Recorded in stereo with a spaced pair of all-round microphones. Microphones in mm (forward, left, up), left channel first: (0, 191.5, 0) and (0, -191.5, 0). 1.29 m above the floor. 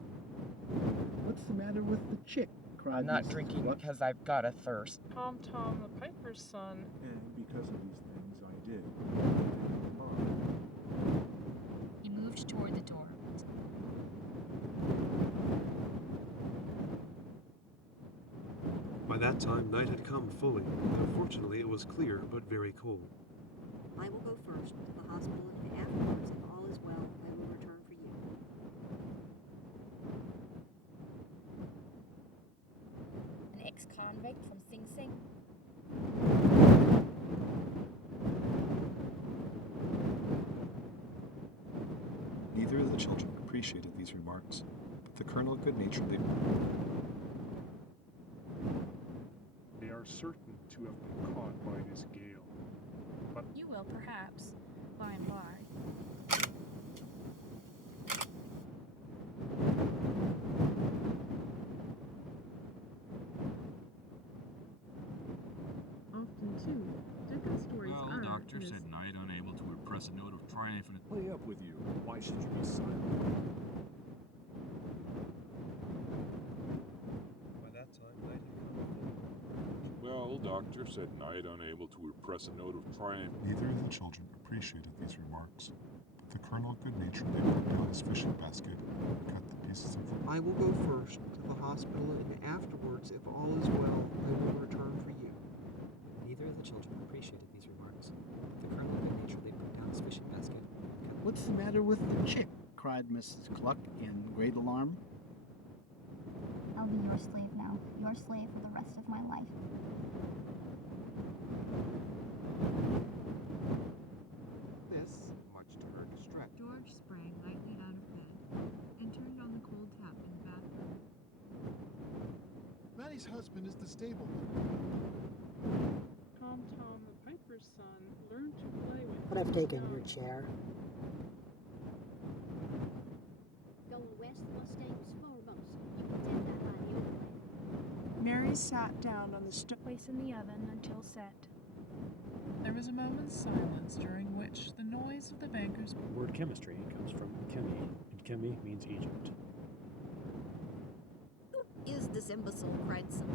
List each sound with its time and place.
1.2 s a man speaking: 30° right (ahead or behind)
2.9 s a woman speaking: 5° right (ahead or behind)
5.1 s a woman speaking: centre (ahead or behind)
7.0 s a man speaking: 35° right (ahead or behind)
12.0 s a woman speaking: 65° right (ahead or behind)
19.1 s a man speaking: 55° left (ahead or behind)
24.0 s a woman speaking: 55° left (ahead or behind)
33.5 s a woman speaking: 20° left (ahead or behind)
42.5 s a man speaking: 65° left (ahead or behind)
49.8 s a man speaking: 5° left (ahead or behind)
53.5 s a woman speaking: 90° right
55.0 s a camera shutter: 55° right (ahead or behind)
66.1 s a woman speaking: 35° left (ahead or behind)
67.8 s a man speaking: 50° left (ahead or behind)
71.1 s a man speaking: 10° right (ahead or behind)
77.6 s a man speaking: 25° left (ahead or behind)
80.0 s a man speaking: 15° right (ahead or behind)
83.4 s a man speaking: 85° left
90.3 s a woman speaking: 55° right (ahead or behind)
96.2 s a man speaking: 55° left (ahead or behind)
101.2 s a man speaking: 70° left (ahead or behind)
106.8 s a woman speaking: 55° right (ahead or behind)
114.9 s a man speaking: 75° left (ahead or behind)
116.6 s a woman speaking: 45° left (ahead or behind)
123.0 s a man speaking: centre (ahead or behind)
126.4 s a woman speaking: 30° left (ahead or behind)
129.3 s a man speaking: 10° left (ahead or behind)
133.8 s a woman speaking: 30° left (ahead or behind)
138.2 s a woman speaking: 55° left (ahead or behind)
139.8 s a woman speaking: 5° right (ahead or behind)
142.6 s a woman speaking: 25° left (ahead or behind)
146.1 s a man speaking: 20° right (ahead or behind)
151.5 s a woman speaking: 40° left (ahead or behind)